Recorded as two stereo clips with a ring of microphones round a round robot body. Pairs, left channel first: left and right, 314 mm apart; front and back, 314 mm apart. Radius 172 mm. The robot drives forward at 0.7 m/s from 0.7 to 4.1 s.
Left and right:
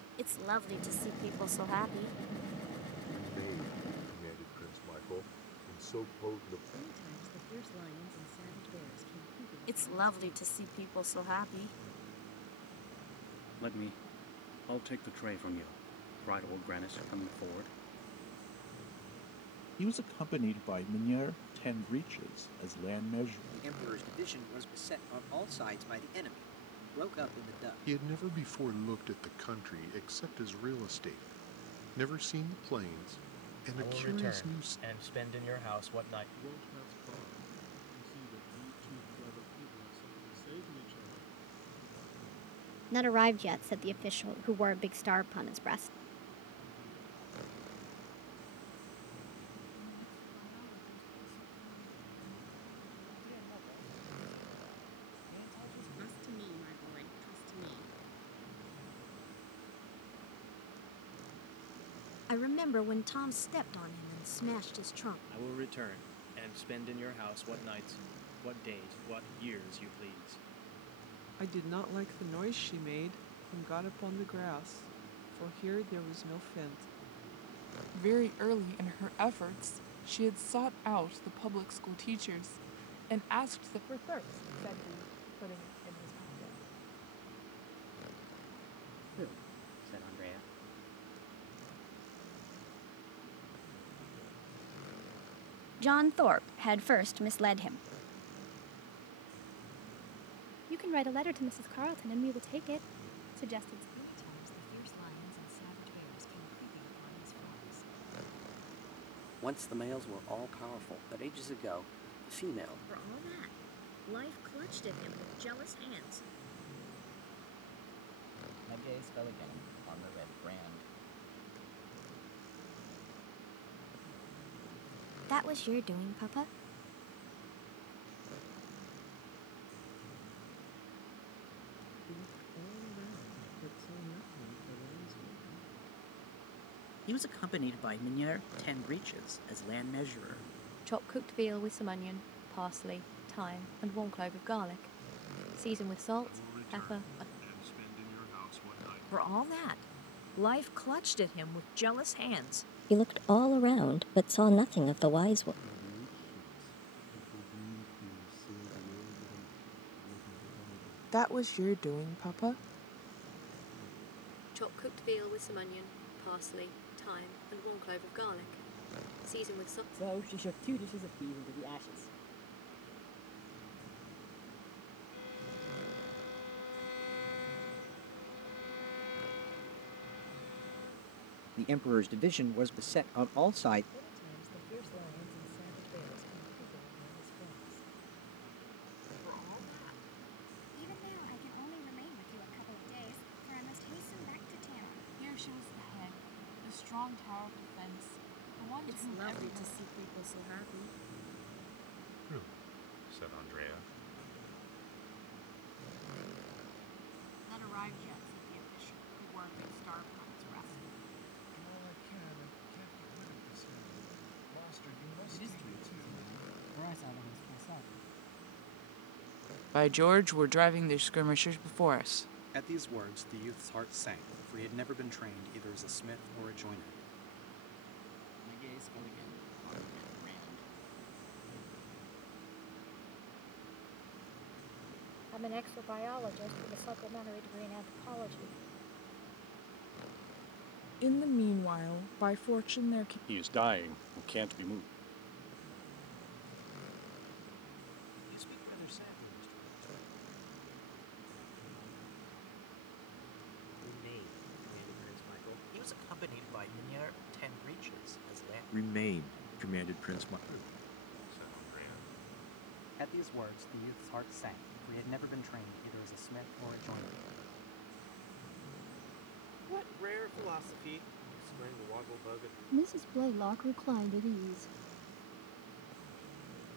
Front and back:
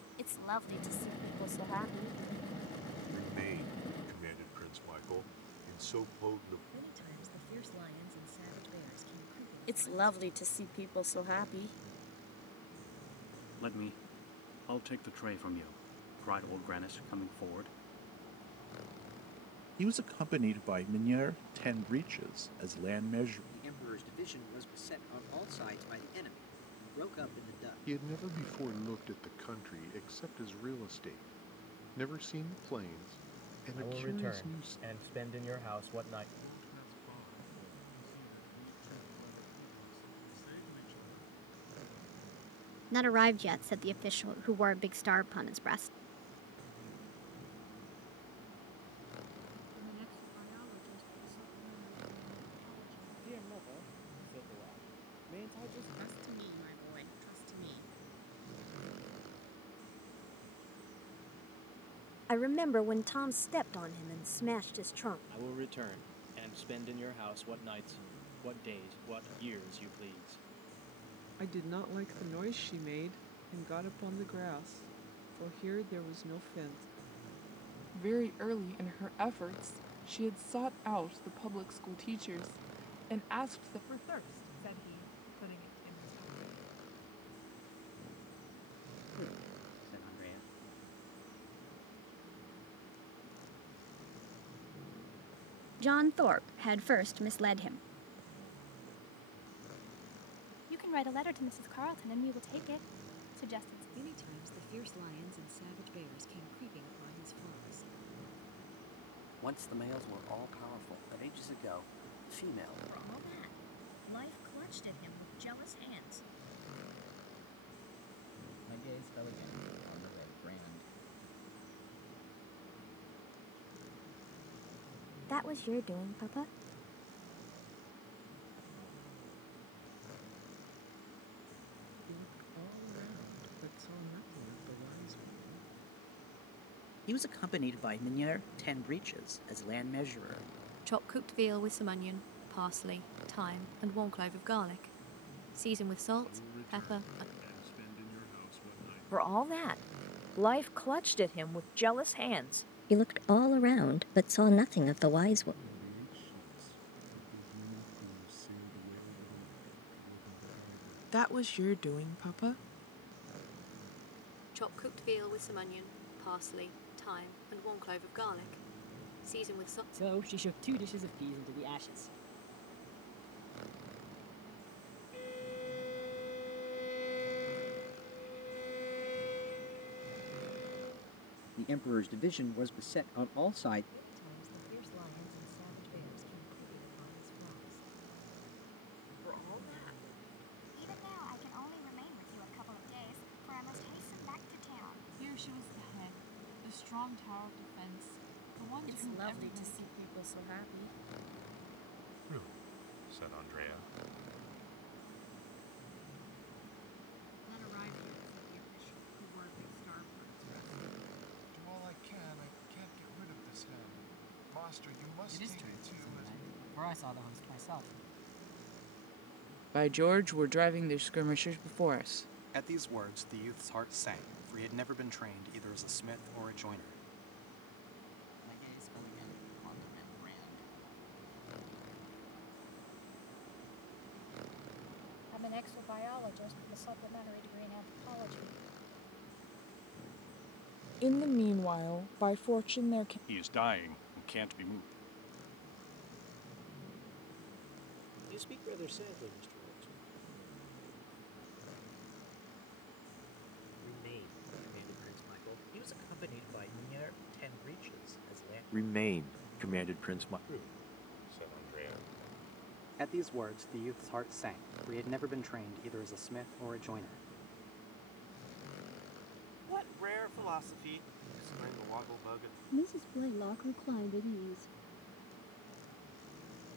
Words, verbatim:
It's lovely to see people so happy. Remain, commanded Prince Michael, in so potent a... Sometimes the fierce lions and savage bears came creeping. It's lovely to see people so happy. Let me. I'll take the tray from you, cried old Grannis, coming forward. He was accompanied by Mynheer Ten Breeches as land measurer. The Emperor's division was beset on all sides by the enemy, and broke up in the dust. He had never before looked at the country except as real estate, never seen the plains, and a curious new... and spend in your house what night? Won't have far. You see that we two clever people say to each other. Not arrived yet, said the official, who wore a big star upon his breast. I remember when Tom stepped on him and smashed his trunk. I will return and spend in your house what nights, what days, what years you please. I did not like the noise she made and got up on the grass, for here there was no fence. Very early in her efforts, she had sought out the public school teachers and asked the... For thirst, said he, putting it in his pocket. Hmm, said Andrea. John Thorpe had first misled him. You can write a letter to Missus Carleton and we will take it, suggested. Many times the fierce lions and savage bears came creeping upon his flocks. Once the males were all powerful, but ages ago, the female... For all that, life clutched at him with jealous hands. My gaze fell again on the red brand. That was your doing, Papa? He was accompanied by Mynheer Ten Breeches as land measurer. Chop cooked veal with some onion, parsley, thyme, and one clove of garlic. Season with salt, pepper, and spend in your house one night. For all that, life clutched at him with jealous hands. He looked all around, but saw nothing of the wise one. That was your doing, Papa? Chop cooked veal with some onion, parsley, thyme, and one clove of garlic. Season with salt. So she shook two dishes of peas into the ashes. The Emperor's division was beset on all sides. Many times the fierce lions and savage bears came creeping upon his flocks. For all that. Even now I can only remain with you a couple of days, for I must hasten back to town. Here shows the head, the strong tower of defense, the one it's whom lovely everyone... to see people so happy. Really? Said Andrea. Not arrived yet, said the official, who wore a big star upon his breast. Do all I can. I can't get rid of this head. Master, you must take it too. For I saw the host myself. By George, we're driving their skirmishers before us. At these words, the youth's heart sank, for he had never been trained either as a smith or a joiner. My gaze fell again on the red brand. I'm an exobiologist with a supplementary degree in anthropology. In the meanwhile, by fortune there can... He is dying and can't be moved. You speak rather sadly, Mister Walter. Remain, commanded Prince Michael. He was accompanied by Mynheer Ten Breeches as land... Remain, commanded Prince Michael, said Andrea. At these words, the youth's heart sank, for he had never been trained either as a smith or a joiner. What rare philosophy, exclaimed the Woggle Bogan. Missus Blaylock reclined at ease.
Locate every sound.
0.2 s a woman speaking: 35° right; by 2.2 s 110° right
3.1 s a man speaking: 165° left; by 6.6 s 170° left
6.7 s a woman speaking: straight behind
9.7 s a woman speaking: 55° left
13.6 s a man speaking: 40° left
19.8 s a man speaking: 145° left
23.5 s a man speaking: 50° right
27.9 s a man speaking: 85° right
33.8 s a man speaking: 95° right
36.4 s a man speaking: 15° right
42.9 s a woman speaking: 150° right
49.8 s a woman speaking: 135° left
53.2 s a man speaking: 95° left
56.0 s a woman speaking: 150° right
62.3 s a woman speaking: 80° left
65.3 s a man speaking: 125° right
71.4 s a woman speaking: 125° right
77.9 s a woman speaking: 90° right
83.9 s a woman speaking: 15° left
89.2 s a man speaking: 45° right
95.8 s a woman speaking: 125° right
100.7 s a woman speaking: 25° right
104.0 s a woman speaking: 115° left
109.4 s a man speaking: straight ahead
112.9 s a woman speaking: 40° right
118.7 s a man speaking: 60° right
125.3 s a woman speaking: 80° right
132.1 s a woman speaking: 155° left
137.1 s a man speaking: 50° left
140.9 s a woman speaking: 175° right
146.2 s a man speaking: 65° right
149.1 s a woman speaking: 85° left
152.9 s a woman speaking: 30° left
155.6 s a man speaking: 170° left
161.1 s a woman speaking: 15° left
164.6 s a woman speaking: 40° left
169.9 s a man speaking: 170° left
175.1 s a violin: 65° left
181.6 s a man speaking: 55° right
183.9 s a woman speaking: 30° left
189.2 s a woman speaking: 50° left
190.8 s a woman speaking: 25° left
195.2 s a woman speaking: 130° right
198.9 s a woman speaking: 145° right
202.3 s a man speaking: 140° right
207.5 s a woman speaking: 60° right
211.5 s a man speaking: 155° left
215.3 s a man speaking: 160° left
219.7 s a woman speaking: 120° right
222.5 s a man speaking: 150° right
228.4 s a man speaking: 25° right
235.3 s a woman speaking: 5° right
241.0 s a woman speaking: 65° left
243.3 s a man speaking: 15° right
248.3 s a man speaking: 110° left
253.8 s a man speaking: 45° left
255.7 s a man speaking: 65° right
258.7 s a man speaking: 80° left
260.5 s a man speaking: 65° left
263.0 s a man speaking: 95° left
269.7 s a man speaking: 150° right
272.7 s a woman speaking: 60° right